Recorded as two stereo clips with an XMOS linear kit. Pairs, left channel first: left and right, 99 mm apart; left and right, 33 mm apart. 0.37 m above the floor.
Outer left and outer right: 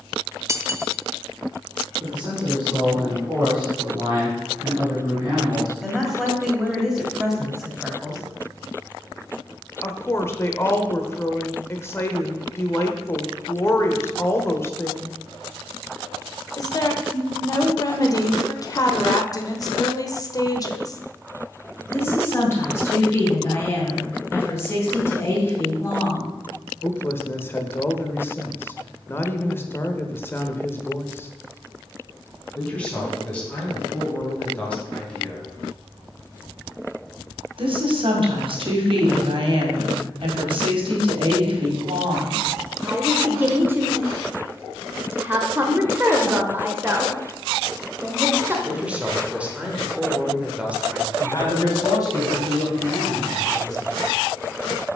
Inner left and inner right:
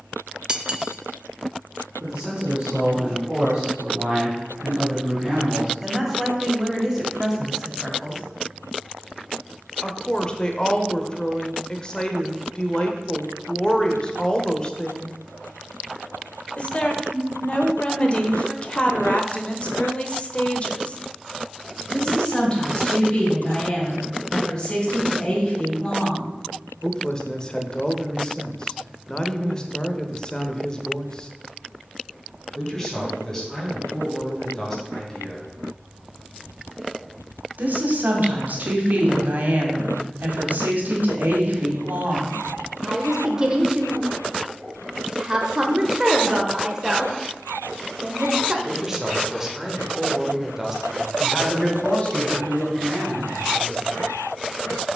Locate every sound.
0.5 s cutlery clinking: 30° right (ahead or behind), 0.7 m
2.0 s a man speaking: 35° right (ahead or behind), 3 m
5.8 s a woman speaking: 5° right (ahead or behind), 2.5 m
9.8 s a woman speaking: 25° left (ahead or behind), 1.0 m
16.6 s a woman speaking: 35° left (ahead or behind), 1.0 m
21.9 s a woman speaking: 25° left (ahead or behind), 2.5 m
26.8 s a man speaking: 25° left (ahead or behind), 0.9 m
32.5 s a man speaking: 10° left (ahead or behind), 2.5 m
37.6 s a woman speaking: 60° right (ahead or behind), 2 m
42.8 s a woman speaking: 20° right (ahead or behind), 1.0 m
48.6 s a man speaking: 15° right (ahead or behind), 1.4 m
51.2 s a man speaking: 40° left (ahead or behind), 3.5 m